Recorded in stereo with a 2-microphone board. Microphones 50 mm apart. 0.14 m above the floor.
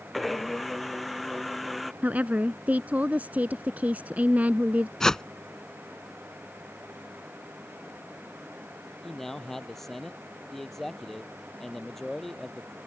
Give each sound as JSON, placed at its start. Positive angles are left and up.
{"t": 0.1, "sound": "a blender", "side_deg": 0}
{"t": 2.0, "sound": "a woman speaking", "side_deg": -35}
{"t": 5.0, "sound": "a whoosh", "side_deg": 10}
{"t": 9.0, "sound": "a man speaking", "side_deg": 5}